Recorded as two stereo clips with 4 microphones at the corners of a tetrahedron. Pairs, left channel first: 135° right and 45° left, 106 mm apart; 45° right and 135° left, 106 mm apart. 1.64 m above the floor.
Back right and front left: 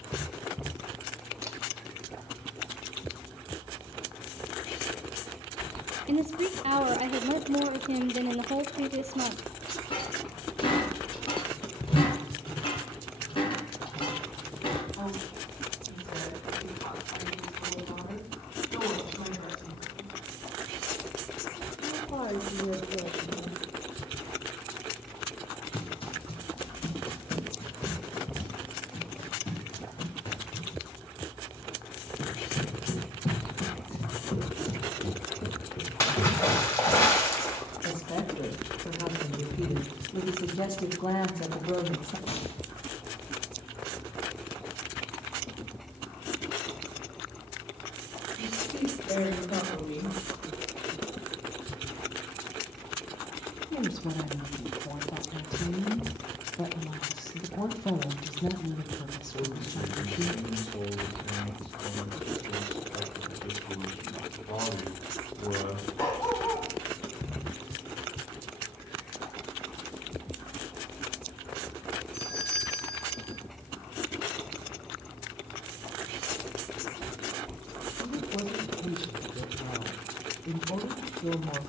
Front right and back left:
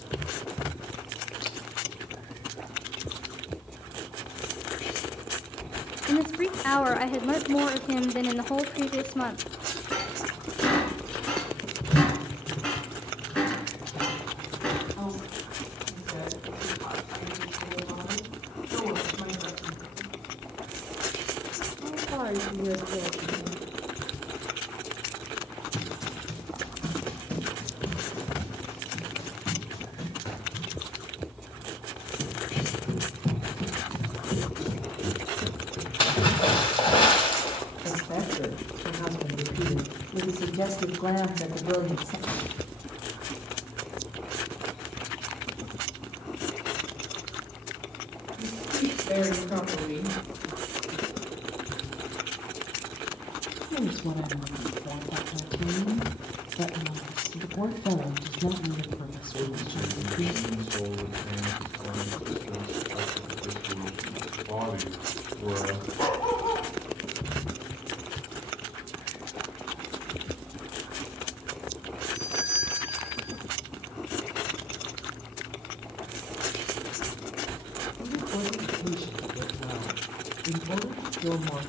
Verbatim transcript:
In this brief hour I had learnt more of him than in the whole previous month. Suggestive glance at the brilliant sun. You speak very properly. Here's what I'm looking for, D'Artagnan. But alas, the poor fellow does not know the purpose for his journey. The human soul retains its own existence after the dissolution of its body, whereas wasn't patient to get well. In order to feel more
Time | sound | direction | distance
1.4 | a camera shutter | 10° right | 0.9 m
6.1 | a woman speaking | 35° left | 0.5 m
9.7 | a squeak | 125° right | 2.5 m
14.9 | a woman speaking | 100° right | 7 m
21.8 | a woman speaking | 165° right | 1.1 m
25.7 | footsteps | 145° right | 3 m
32.2 | running footsteps | 155° right | 3.5 m
36.0 | a splash | 80° right | 3 m
37.8 | a woman speaking | 100° right | 2.5 m
42.3 | a gunshot | 120° right | 1.0 m
48.4 | a woman speaking | 125° right | 7.5 m
53.7 | a woman speaking | 85° right | 1.6 m
59.3 | a man speaking | 155° right | 2.5 m
66.0 | a dog barking | 80° right | 3.5 m
72.1 | a doorbell | 105° right | 6.5 m
78.0 | a woman speaking | 95° right | 1.4 m